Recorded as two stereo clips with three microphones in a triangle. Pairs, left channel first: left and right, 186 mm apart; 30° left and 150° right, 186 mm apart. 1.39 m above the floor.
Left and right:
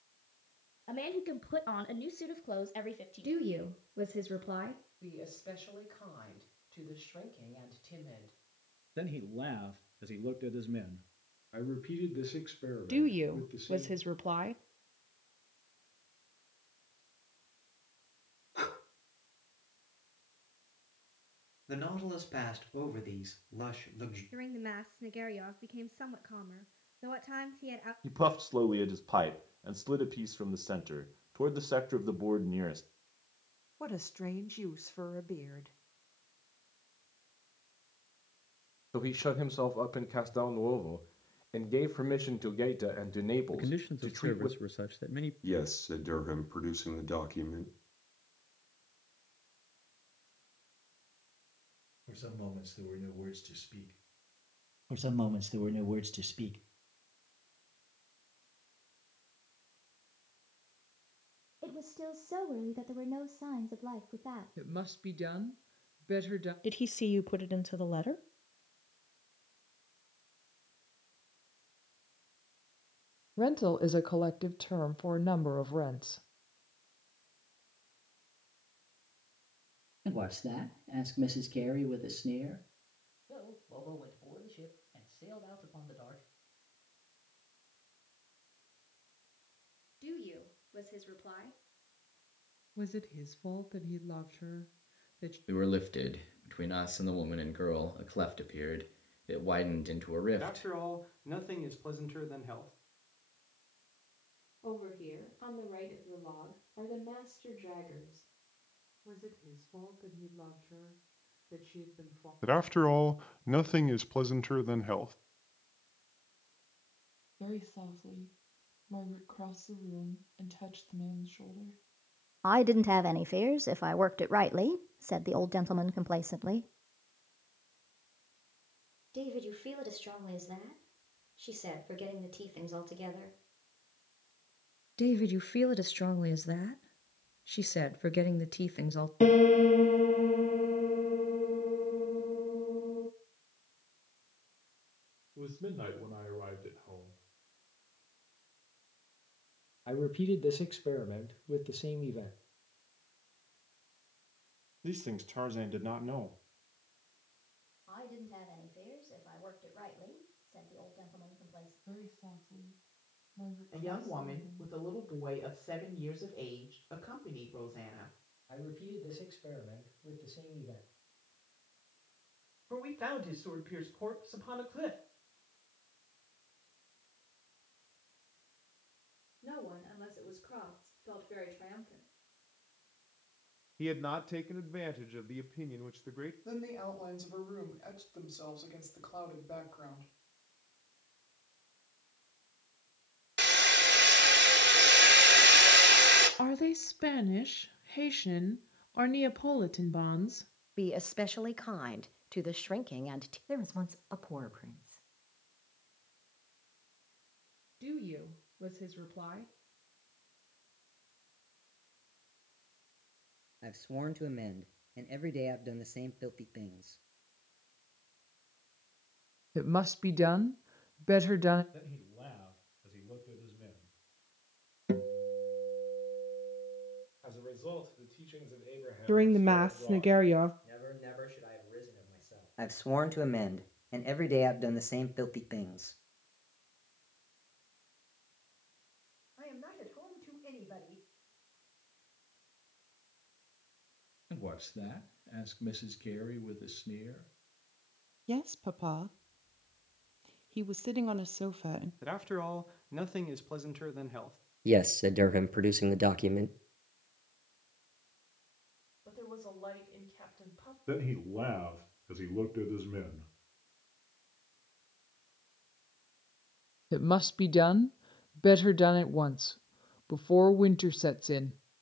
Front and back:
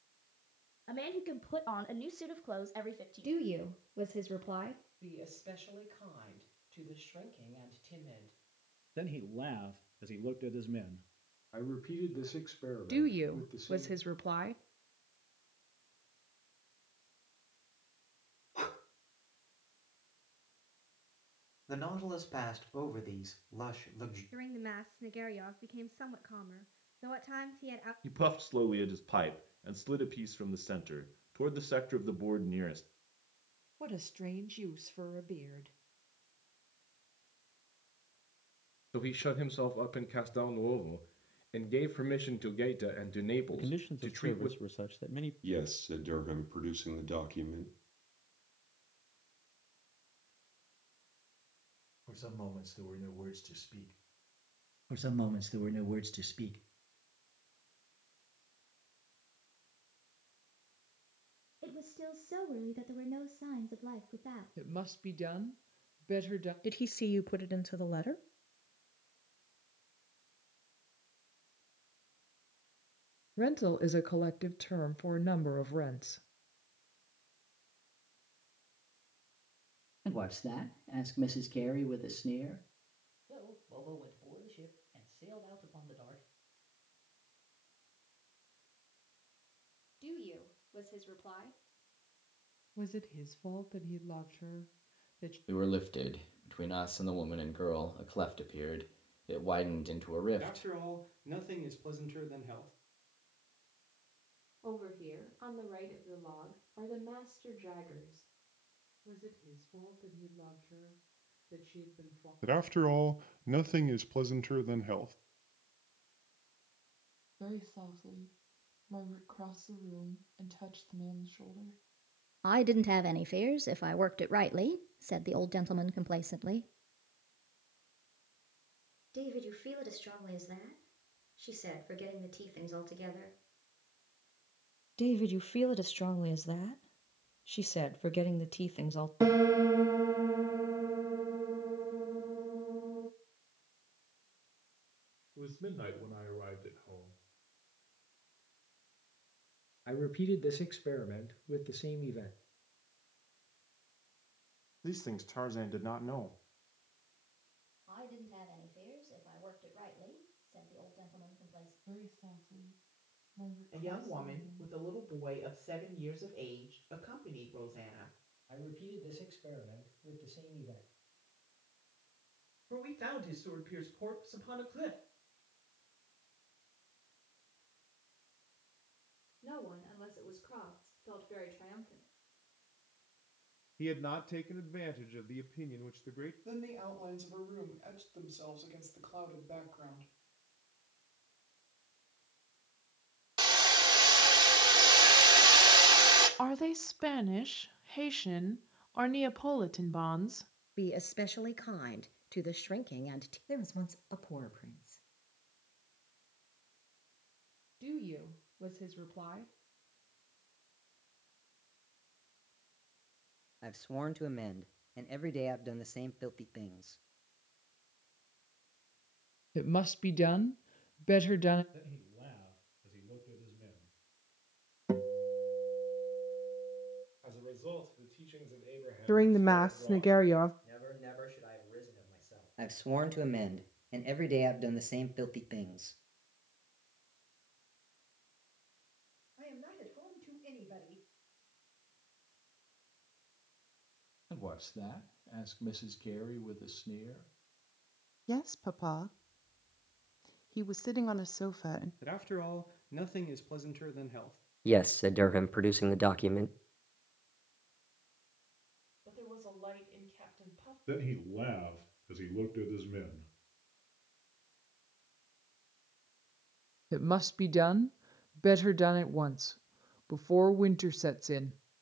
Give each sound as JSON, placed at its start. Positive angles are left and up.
{"t": 0.9, "sound": "a woman speaking", "azimuth_deg": 45, "distance_m": 1.3}
{"t": 3.2, "sound": "a woman speaking", "azimuth_deg": -105, "distance_m": 1.5}
{"t": 5.0, "sound": "a woman speaking", "azimuth_deg": 155, "distance_m": 7.5}
{"t": 9.0, "sound": "a man speaking", "azimuth_deg": -110, "distance_m": 1.3}
{"t": 11.5, "sound": "a man speaking", "azimuth_deg": 100, "distance_m": 3.0}
{"t": 12.9, "sound": "a woman speaking", "azimuth_deg": -135, "distance_m": 1.0}
{"t": 18.6, "sound": "breathing", "azimuth_deg": 75, "distance_m": 2.0}
{"t": 21.7, "sound": "a man speaking", "azimuth_deg": 100, "distance_m": 4.0}
{"t": 24.3, "sound": "a woman speaking", "azimuth_deg": -125, "distance_m": 1.3}
{"t": 28.0, "sound": "a man speaking", "azimuth_deg": -160, "distance_m": 1.4}
{"t": 33.8, "sound": "a woman speaking", "azimuth_deg": 165, "distance_m": 1.5}
{"t": 38.9, "sound": "a man speaking", "azimuth_deg": 20, "distance_m": 1.3}
{"t": 43.5, "sound": "a man speaking", "azimuth_deg": 80, "distance_m": 0.8}
{"t": 45.4, "sound": "a man speaking", "azimuth_deg": 165, "distance_m": 2.5}
{"t": 52.1, "sound": "a man speaking", "azimuth_deg": 100, "distance_m": 5.0}
{"t": 54.9, "sound": "a man speaking", "azimuth_deg": -140, "distance_m": 1.8}
{"t": 61.6, "sound": "a woman speaking", "azimuth_deg": -160, "distance_m": 1.4}
{"t": 64.6, "sound": "a woman speaking", "azimuth_deg": -105, "distance_m": 1.4}
{"t": 66.6, "sound": "a woman speaking", "azimuth_deg": 50, "distance_m": 0.6}
{"t": 73.4, "sound": "a woman speaking", "azimuth_deg": 30, "distance_m": 0.9}
{"t": 80.0, "sound": "a man speaking", "azimuth_deg": -45, "distance_m": 2.0}
{"t": 83.3, "sound": "a man speaking", "azimuth_deg": 155, "distance_m": 6.5}
{"t": 90.0, "sound": "a woman speaking", "azimuth_deg": 90, "distance_m": 3.0}
{"t": 92.8, "sound": "a woman speaking", "azimuth_deg": 70, "distance_m": 1.5}
{"t": 95.5, "sound": "a man speaking", "azimuth_deg": 90, "distance_m": 2.0}
{"t": 100.3, "sound": "a man speaking", "azimuth_deg": 170, "distance_m": 4.0}
{"t": 104.6, "sound": "a woman speaking", "azimuth_deg": 140, "distance_m": 4.5}
{"t": 109.0, "sound": "a woman speaking", "azimuth_deg": 180, "distance_m": 3.5}
{"t": 112.4, "sound": "a man speaking", "azimuth_deg": 175, "distance_m": 0.8}
{"t": 117.4, "sound": "a woman speaking", "azimuth_deg": 145, "distance_m": 2.5}
{"t": 122.4, "sound": "a woman speaking", "azimuth_deg": -165, "distance_m": 0.6}
{"t": 129.1, "sound": "a woman speaking", "azimuth_deg": -150, "distance_m": 4.5}
{"t": 135.0, "sound": "a woman speaking", "azimuth_deg": 80, "distance_m": 0.8}
{"t": 139.2, "sound": "a piano", "azimuth_deg": 140, "distance_m": 1.3}
{"t": 145.4, "sound": "a man speaking", "azimuth_deg": -135, "distance_m": 3.0}
{"t": 149.9, "sound": "a man speaking", "azimuth_deg": 35, "distance_m": 2.0}
{"t": 154.8, "sound": "a man speaking", "azimuth_deg": -40, "distance_m": 1.9}
{"t": 157.9, "sound": "a woman speaking", "azimuth_deg": 155, "distance_m": 7.5}
{"t": 161.9, "sound": "a woman speaking", "azimuth_deg": 160, "distance_m": 7.5}
{"t": 163.7, "sound": "a woman speaking", "azimuth_deg": 165, "distance_m": 5.5}
{"t": 168.5, "sound": "a man speaking", "azimuth_deg": 155, "distance_m": 7.5}
{"t": 172.7, "sound": "a man speaking", "azimuth_deg": -170, "distance_m": 5.0}
{"t": 179.4, "sound": "a woman speaking", "azimuth_deg": 70, "distance_m": 5.0}
{"t": 183.8, "sound": "a man speaking", "azimuth_deg": 0, "distance_m": 1.1}
{"t": 186.4, "sound": "a woman speaking", "azimuth_deg": 160, "distance_m": 8.0}
{"t": 193.4, "sound": "hammering", "azimuth_deg": -85, "distance_m": 2.5}
{"t": 196.4, "sound": "a woman speaking", "azimuth_deg": 120, "distance_m": 1.0}
{"t": 200.8, "sound": "a woman speaking", "azimuth_deg": 5, "distance_m": 0.9}
{"t": 203.5, "sound": "a woman speaking", "azimuth_deg": -10, "distance_m": 1.7}
{"t": 207.8, "sound": "a woman speaking", "azimuth_deg": -110, "distance_m": 1.7}
{"t": 213.6, "sound": "a man speaking", "azimuth_deg": -60, "distance_m": 0.7}
{"t": 219.6, "sound": "a woman speaking", "azimuth_deg": -15, "distance_m": 0.8}
{"t": 221.7, "sound": "a man speaking", "azimuth_deg": 180, "distance_m": 6.0}
{"t": 224.9, "sound": "a guitar", "azimuth_deg": -75, "distance_m": 1.0}
{"t": 227.2, "sound": "a man speaking", "azimuth_deg": 155, "distance_m": 7.0}
{"t": 229.1, "sound": "a woman speaking", "azimuth_deg": -40, "distance_m": 0.5}
{"t": 230.6, "sound": "a man speaking", "azimuth_deg": 65, "distance_m": 4.5}
{"t": 232.6, "sound": "a man speaking", "azimuth_deg": 170, "distance_m": 1.8}
{"t": 239.4, "sound": "a man speaking", "azimuth_deg": 165, "distance_m": 6.5}
{"t": 244.3, "sound": "a man speaking", "azimuth_deg": 95, "distance_m": 2.0}
{"t": 248.3, "sound": "a woman speaking", "azimuth_deg": -40, "distance_m": 0.7}
{"t": 252.0, "sound": "a man speaking", "azimuth_deg": -5, "distance_m": 1.9}
{"t": 254.7, "sound": "a man speaking", "azimuth_deg": -50, "distance_m": 0.9}
{"t": 259.1, "sound": "a woman speaking", "azimuth_deg": 155, "distance_m": 8.0}
{"t": 260.9, "sound": "a man speaking", "azimuth_deg": -165, "distance_m": 4.0}
{"t": 266.9, "sound": "a woman speaking", "azimuth_deg": 150, "distance_m": 0.5}